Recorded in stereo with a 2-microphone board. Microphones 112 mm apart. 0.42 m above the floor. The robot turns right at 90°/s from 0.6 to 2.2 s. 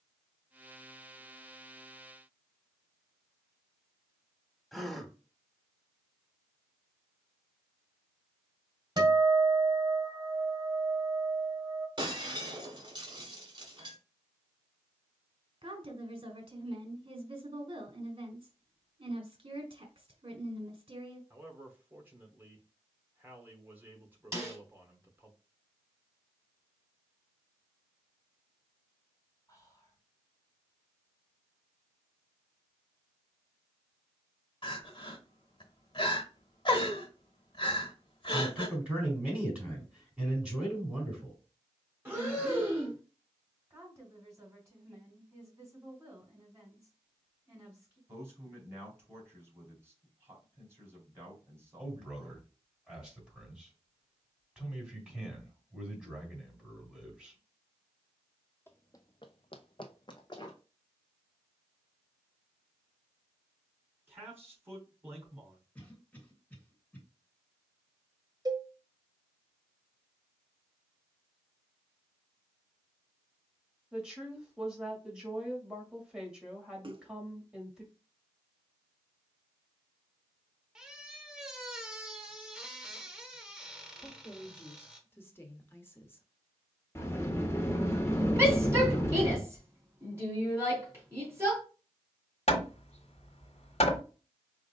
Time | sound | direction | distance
4.7 | a gasp | centre (ahead or behind) | 0.7 m
9.0 | a guitar | 40° right (ahead or behind) | 1.9 m
12.0 | breaking glass | 45° right (ahead or behind) | 1.5 m
15.6 | a woman speaking | 50° right (ahead or behind) | 1.3 m
21.3 | a man speaking | 20° right (ahead or behind) | 1.2 m
24.3 | a snare drum | 25° right (ahead or behind) | 4 m
29.5 | whispering | 30° left (ahead or behind) | 1.5 m
34.6 | crying | 50° left (ahead or behind) | 1.2 m
38.3 | a man speaking | 15° right (ahead or behind) | 4 m
42.0 | breathing | 20° right (ahead or behind) | 3 m
43.7 | a woman speaking | 25° right (ahead or behind) | 3.5 m
48.1 | a man speaking | 20° right (ahead or behind) | 3 m
51.8 | a man speaking | 5° right (ahead or behind) | 2.5 m
58.7 | running footsteps | 20° left (ahead or behind) | 0.8 m
64.1 | a man speaking | 20° right (ahead or behind) | 3 m
65.8 | a cough | 15° left (ahead or behind) | 2 m
68.5 | a cowbell | 35° right (ahead or behind) | 0.6 m
73.9 | a woman speaking | 5° right (ahead or behind) | 1.7 m
76.8 | a splash | 50° right (ahead or behind) | 0.6 m
80.8 | a squeak | 5° right (ahead or behind) | 1.0 m
84.0 | a woman speaking | 20° left (ahead or behind) | 1.0 m
87.0 | a sliding door | 20° left (ahead or behind) | 0.8 m
88.4 | a shout | 25° right (ahead or behind) | 3 m
92.5 | hammering | 70° left (ahead or behind) | 1.2 m